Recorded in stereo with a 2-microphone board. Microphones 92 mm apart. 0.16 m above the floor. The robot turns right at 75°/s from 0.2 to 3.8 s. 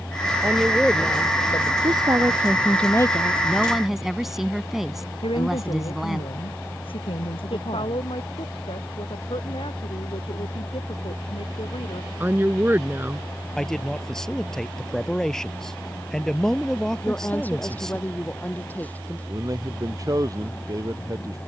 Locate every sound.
0.4 s a woman speaking: 25° right; by 1.7 s 75° left
1.8 s a woman speaking: 60° right; by 3.3 s 50° left
3.4 s a woman speaking: 5° left (ahead or behind); by 6.2 s 5° right (ahead or behind)
5.2 s a woman speaking: 75° left (ahead or behind)
7.5 s a woman speaking: 70° left (ahead or behind)
12.2 s a woman speaking: 25° right (ahead or behind)
13.6 s a man speaking: 5° left (ahead or behind)
17.0 s a woman speaking: 20° left (ahead or behind)
19.3 s a man speaking: 40° right (ahead or behind)